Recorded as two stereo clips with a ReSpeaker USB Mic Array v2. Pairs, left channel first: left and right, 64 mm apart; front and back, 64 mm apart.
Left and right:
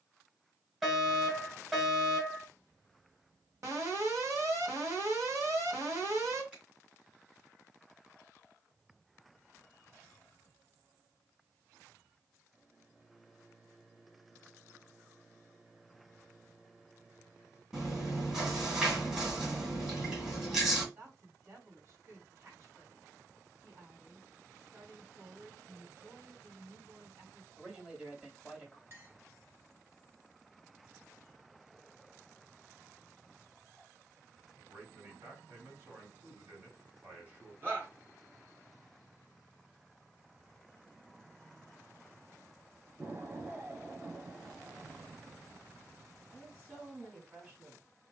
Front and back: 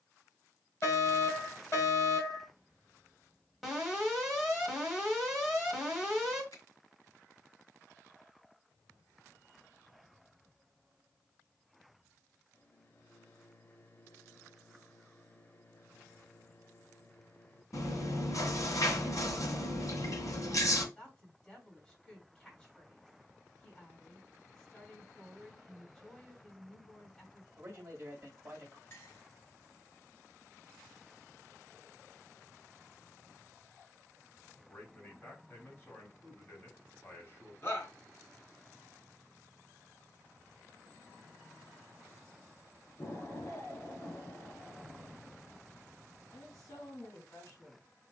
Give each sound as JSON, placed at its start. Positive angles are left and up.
{"t": 0.8, "sound": "a fire alarm", "azimuth_deg": -10, "distance_m": 2.5}
{"t": 3.6, "sound": "an alarm", "azimuth_deg": -90, "distance_m": 1.7}
{"t": 6.5, "sound": "a finger snap", "azimuth_deg": -20, "distance_m": 2.5}
{"t": 12.5, "sound": "a microwave", "azimuth_deg": -15, "distance_m": 0.7}
{"t": 17.7, "sound": "chewing", "azimuth_deg": -15, "distance_m": 2.0}
{"t": 20.9, "sound": "a woman speaking", "azimuth_deg": -75, "distance_m": 2.0}
{"t": 27.6, "sound": "a man speaking", "azimuth_deg": -155, "distance_m": 1.6}
{"t": 28.9, "sound": "a clink", "azimuth_deg": -50, "distance_m": 1.7}
{"t": 34.6, "sound": "a man speaking", "azimuth_deg": -45, "distance_m": 2.0}
{"t": 37.6, "sound": "a shout", "azimuth_deg": -40, "distance_m": 2.0}
{"t": 43.0, "sound": "an explosion", "azimuth_deg": -40, "distance_m": 0.9}
{"t": 46.3, "sound": "a woman speaking", "azimuth_deg": -25, "distance_m": 3.0}